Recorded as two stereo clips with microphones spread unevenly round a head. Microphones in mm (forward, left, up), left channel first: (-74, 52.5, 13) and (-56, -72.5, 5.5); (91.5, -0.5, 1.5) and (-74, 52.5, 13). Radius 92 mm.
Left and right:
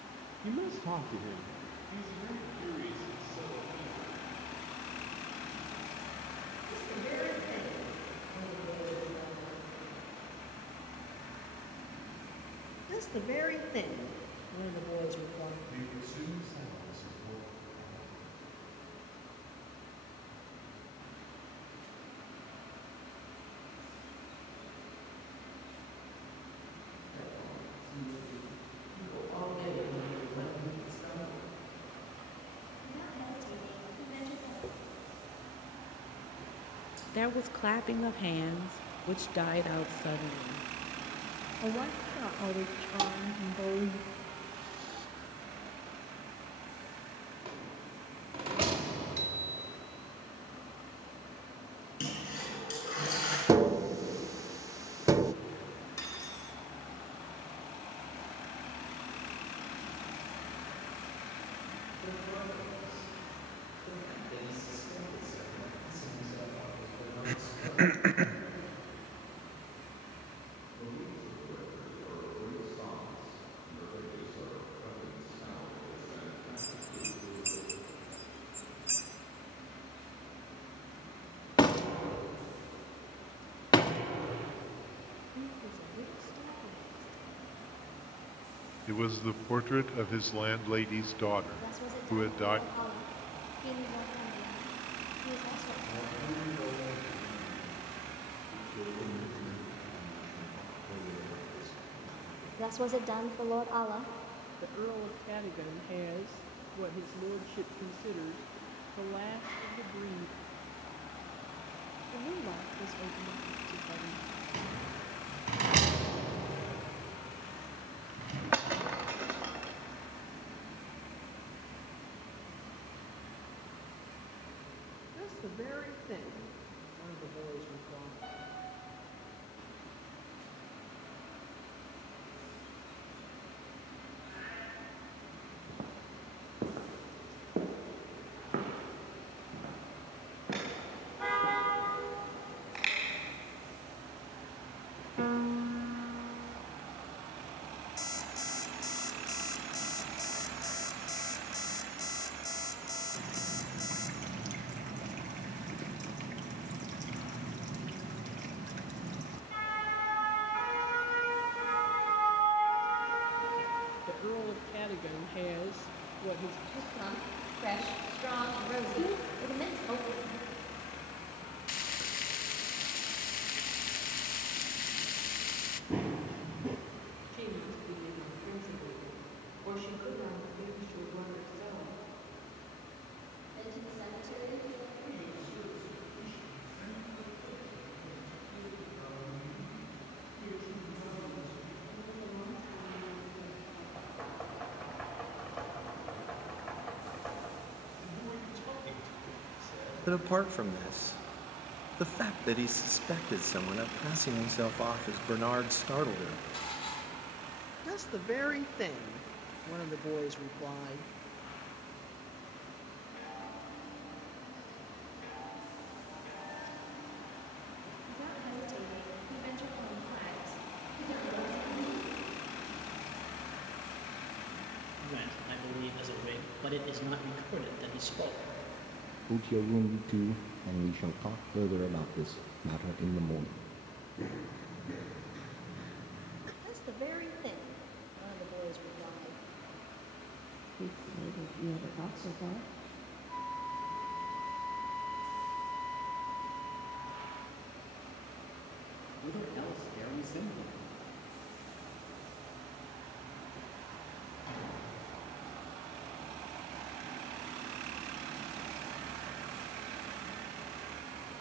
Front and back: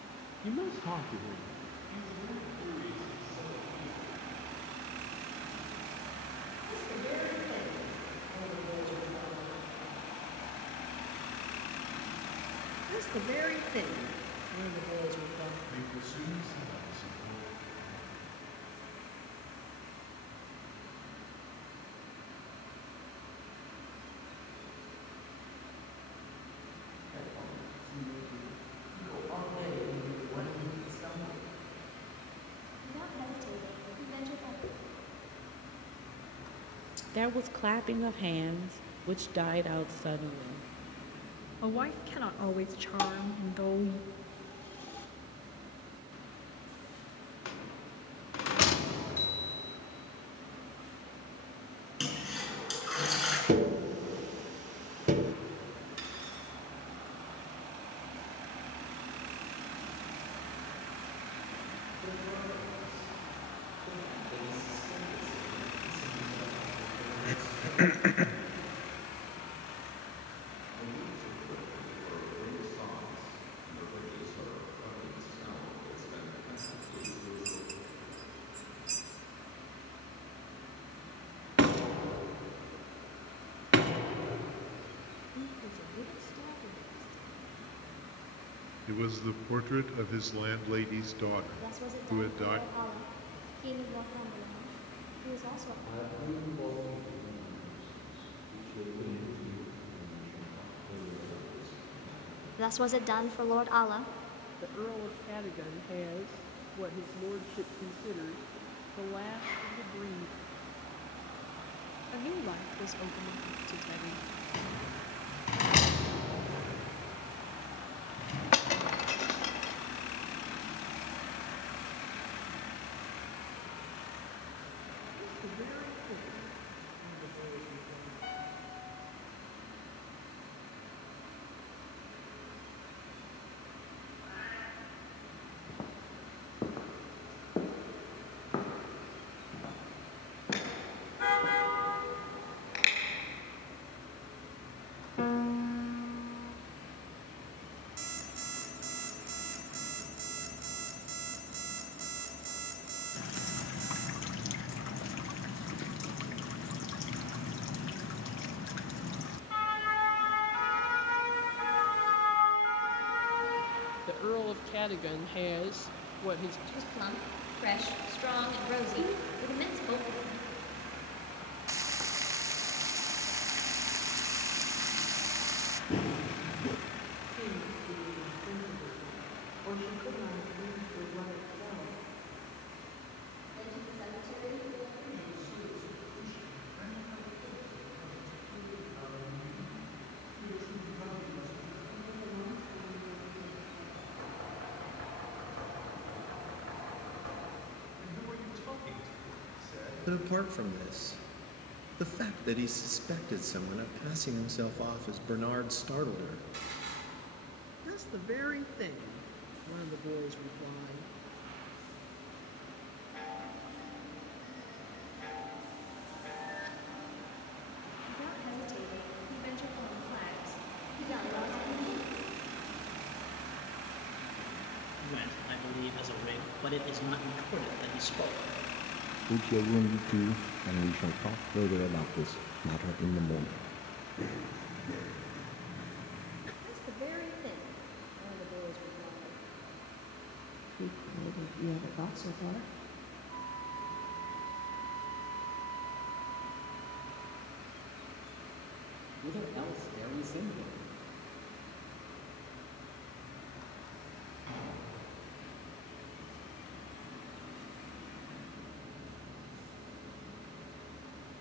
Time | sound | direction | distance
0.4 | a man speaking | 65° right | 0.8 m
6.6 | a woman speaking | 105° left | 7.5 m
12.9 | a woman speaking | 120° left | 1.6 m
15.7 | a man speaking | 45° right | 7 m
27.1 | a woman speaking | 85° left | 8 m
32.8 | a woman speaking | 95° left | 3.5 m
34.6 | a dropped coin | 5° right | 1.7 m
37.1 | a woman speaking | 115° left | 0.5 m
41.6 | a woman speaking | straight ahead | 1.1 m
43.0 | a thud | 95° right | 1.1 m
47.5 | a rattle | 20° right | 1.5 m
49.2 | a bicycle bell | 95° right | 3 m
52.0 | a toilet flushing | 75° left | 5.5 m
53.5 | tapping | 145° right | 0.5 m
56.0 | cutlery clinking | 160° left | 3.5 m
62.0 | a man speaking | 110° left | 6 m
67.2 | throat clearing | 70° right | 0.6 m
70.8 | a man speaking | 30° left | 7.5 m
76.6 | a bell | 150° right | 0.8 m
81.6 | a door slam | 150° left | 1.5 m
85.3 | a woman speaking | 65° right | 2.5 m
88.9 | a man speaking | straight behind | 0.8 m
91.6 | a woman speaking | 115° left | 2 m
95.8 | a man speaking | 35° left | 4 m
98.5 | a man speaking | 140° right | 5.5 m
102.6 | a woman speaking | 15° right | 0.8 m
104.6 | a woman speaking | 105° right | 0.6 m
109.3 | a zipper | 20° left | 9 m
112.1 | a woman speaking | 30° left | 0.7 m
114.5 | a rattle | 65° right | 2 m
118.5 | breaking glass | 10° right | 0.9 m
125.2 | a woman speaking | 165° right | 1.7 m
128.2 | a piano | 15° left | 6.5 m
134.2 | a cat meowing | 60° left | 9.5 m
135.7 | footsteps | 80° right | 1.9 m
140.5 | a car horn | 10° left | 5 m
145.2 | a piano | 70° right | 1.2 m
148.0 | an alarm clock | 155° left | 3 m
153.2 | dripping | 35° right | 0.8 m
159.5 | a siren | 25° right | 8 m
164.1 | a woman speaking | 45° left | 0.6 m
166.7 | a woman speaking | 10° left | 3 m
169.0 | a child speaking | 140° left | 0.8 m
171.7 | frying | 90° left | 0.6 m
175.9 | running footsteps | 5° right | 1.4 m
177.3 | a woman speaking | 100° right | 4 m
183.6 | a woman speaking | 115° right | 7 m
185.0 | a man speaking | 95° left | 9 m
191.9 | a woman speaking | 125° left | 3 m
193.9 | knocking | 175° right | 6 m
198.0 | a man speaking | 110° right | 5 m
200.1 | a man speaking | 155° right | 1.0 m
206.5 | dishes clattering | 140° left | 3 m
207.8 | a woman speaking | 170° right | 0.8 m
213.1 | a chime | 65° left | 3 m
218.1 | a woman speaking | 60° right | 3.5 m
221.0 | a woman speaking | 85° left | 4 m
225.0 | a man speaking | 50° right | 2 m
229.3 | a man speaking | 50° right | 0.5 m
234.2 | running footsteps | 50° left | 1.5 m
236.6 | a woman speaking | 130° right | 2 m
240.8 | a woman speaking | 15° left | 1.2 m
243.3 | a flute | straight behind | 1.0 m
249.2 | a man speaking | 110° left | 2.0 m
254.5 | a door slam | 150° left | 9 m